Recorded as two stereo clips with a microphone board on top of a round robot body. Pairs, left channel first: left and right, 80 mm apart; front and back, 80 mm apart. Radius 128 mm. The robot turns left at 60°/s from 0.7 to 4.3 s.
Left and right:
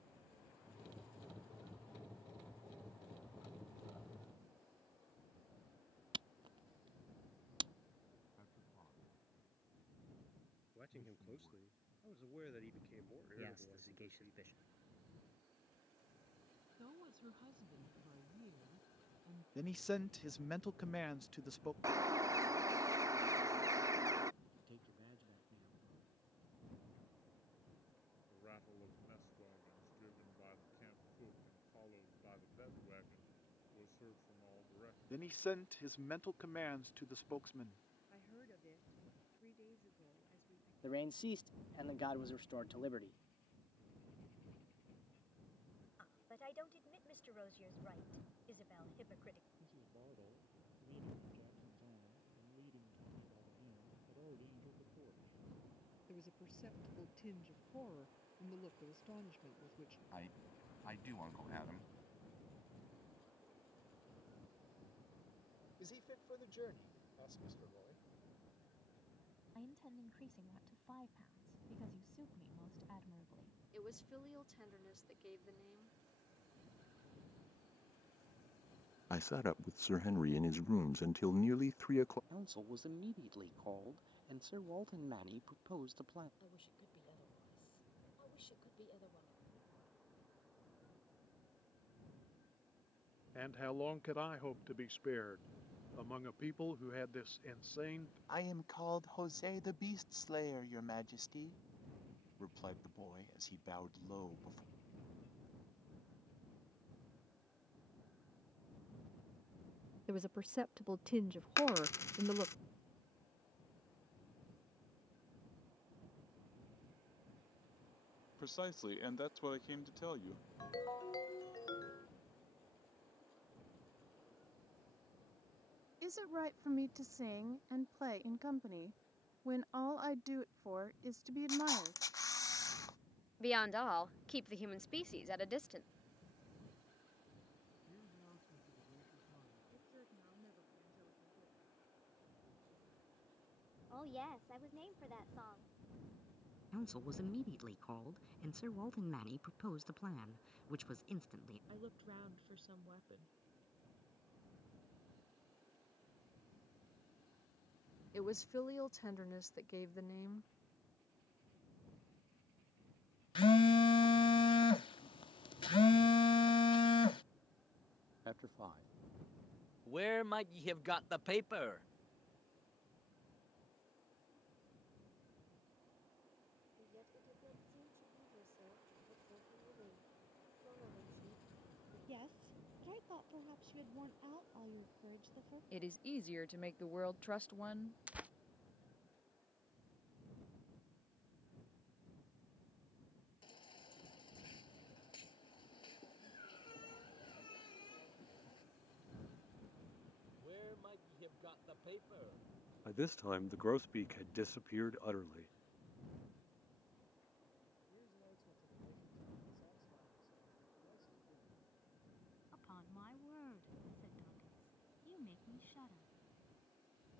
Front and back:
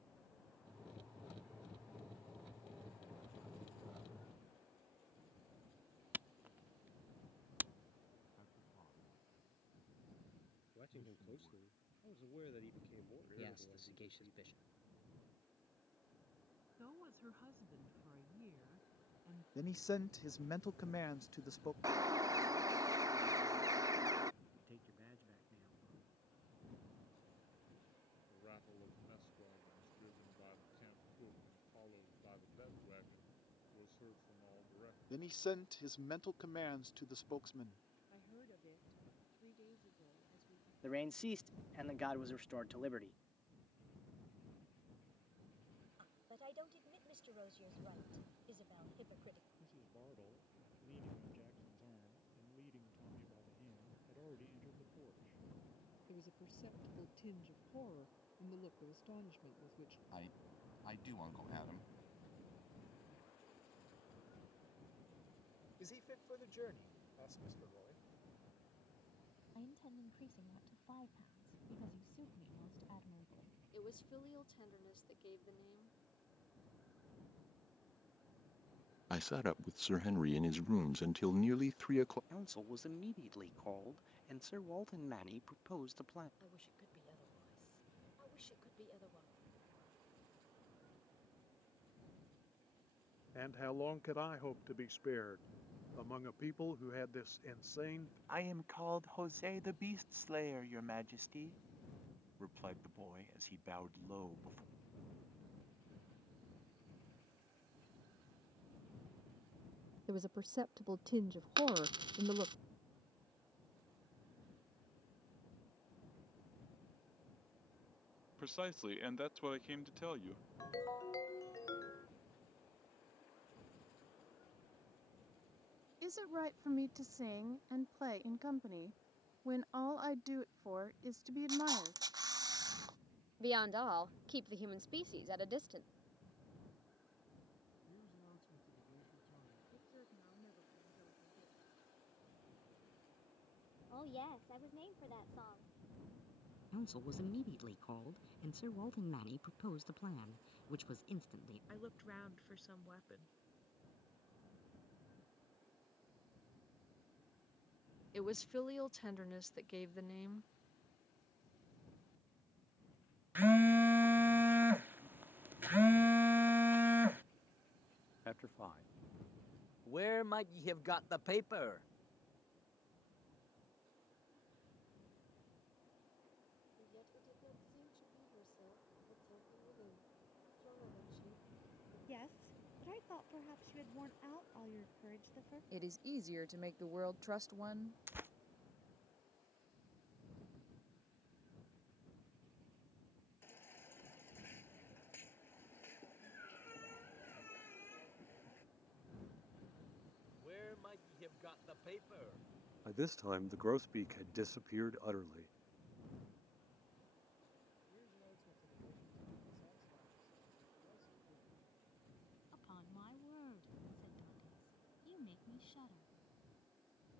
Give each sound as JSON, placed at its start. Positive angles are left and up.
{"t": 6.1, "sound": "a camera shutter", "azimuth_deg": -110}
{"t": 8.4, "sound": "a man speaking", "azimuth_deg": 30}
{"t": 10.8, "sound": "a man speaking", "azimuth_deg": 5}
{"t": 13.4, "sound": "a man speaking", "azimuth_deg": -30}
{"t": 16.8, "sound": "a woman speaking", "azimuth_deg": -115}
{"t": 19.6, "sound": "a man speaking", "azimuth_deg": 5}
{"t": 21.8, "sound": "a bird", "azimuth_deg": -135}
{"t": 24.4, "sound": "a man speaking", "azimuth_deg": -115}
{"t": 28.3, "sound": "a man speaking", "azimuth_deg": 35}
{"t": 35.1, "sound": "a man speaking", "azimuth_deg": 20}
{"t": 38.1, "sound": "a woman speaking", "azimuth_deg": 25}
{"t": 40.8, "sound": "a man speaking", "azimuth_deg": 80}
{"t": 46.0, "sound": "a woman speaking", "azimuth_deg": 160}
{"t": 49.6, "sound": "a man speaking", "azimuth_deg": -90}
{"t": 56.1, "sound": "a woman speaking", "azimuth_deg": 10}
{"t": 60.1, "sound": "a man speaking", "azimuth_deg": 20}
{"t": 65.8, "sound": "a man speaking", "azimuth_deg": 55}
{"t": 69.5, "sound": "a woman speaking", "azimuth_deg": 5}
{"t": 73.7, "sound": "a woman speaking", "azimuth_deg": -5}
{"t": 79.1, "sound": "a man speaking", "azimuth_deg": 95}
{"t": 82.3, "sound": "a man speaking", "azimuth_deg": -85}
{"t": 86.4, "sound": "a woman speaking", "azimuth_deg": 80}
{"t": 93.3, "sound": "a man speaking", "azimuth_deg": 30}
{"t": 98.3, "sound": "a man speaking", "azimuth_deg": 115}
{"t": 110.1, "sound": "a woman speaking", "azimuth_deg": -165}
{"t": 111.6, "sound": "a dropped coin", "azimuth_deg": 150}
{"t": 118.4, "sound": "a man speaking", "azimuth_deg": 105}
{"t": 120.6, "sound": "a ringtone", "azimuth_deg": 50}
{"t": 126.0, "sound": "a woman speaking", "azimuth_deg": -135}
{"t": 131.5, "sound": "a camera shutter", "azimuth_deg": 140}
{"t": 133.4, "sound": "a woman speaking", "azimuth_deg": 170}
{"t": 137.9, "sound": "a man speaking", "azimuth_deg": 15}
{"t": 139.7, "sound": "a woman speaking", "azimuth_deg": -40}
{"t": 143.9, "sound": "a woman speaking", "azimuth_deg": -5}
{"t": 146.7, "sound": "a man speaking", "azimuth_deg": 5}
{"t": 151.7, "sound": "a woman speaking", "azimuth_deg": -90}
{"t": 158.1, "sound": "a woman speaking", "azimuth_deg": 80}
{"t": 163.3, "sound": "a phone buzzing", "azimuth_deg": 110}
{"t": 168.2, "sound": "a man speaking", "azimuth_deg": -60}
{"t": 169.9, "sound": "a man speaking", "azimuth_deg": 0}
{"t": 176.8, "sound": "a woman speaking", "azimuth_deg": -30}
{"t": 182.1, "sound": "a woman speaking", "azimuth_deg": -65}
{"t": 185.7, "sound": "a woman speaking", "azimuth_deg": 155}
{"t": 188.1, "sound": "tearing paper", "azimuth_deg": -145}
{"t": 193.4, "sound": "a baby crying", "azimuth_deg": 65}
{"t": 200.4, "sound": "a man speaking", "azimuth_deg": -95}
{"t": 202.8, "sound": "a man speaking", "azimuth_deg": 140}
{"t": 207.9, "sound": "a man speaking", "azimuth_deg": 50}
{"t": 212.5, "sound": "a woman speaking", "azimuth_deg": 20}